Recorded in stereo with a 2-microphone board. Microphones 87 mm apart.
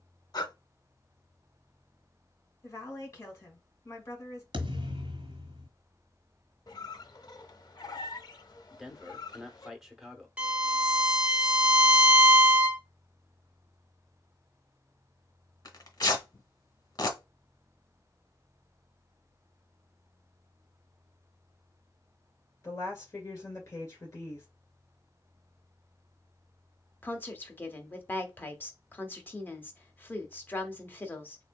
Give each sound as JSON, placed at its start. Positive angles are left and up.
{"t": 0.3, "sound": "breathing", "side_deg": 50, "distance_m": 0.6}
{"t": 2.6, "sound": "a woman speaking", "side_deg": 35, "distance_m": 1.6}
{"t": 4.5, "sound": "a thud", "side_deg": -75, "distance_m": 1.2}
{"t": 6.7, "sound": "a squeak", "side_deg": 50, "distance_m": 0.6}
{"t": 8.7, "sound": "a man speaking", "side_deg": -5, "distance_m": 0.8}
{"t": 10.4, "sound": "a violin", "side_deg": -15, "distance_m": 0.7}
{"t": 15.7, "sound": "tearing paper", "side_deg": 45, "distance_m": 1.1}
{"t": 22.6, "sound": "a woman speaking", "side_deg": 30, "distance_m": 1.9}
{"t": 27.0, "sound": "a woman speaking", "side_deg": 20, "distance_m": 0.8}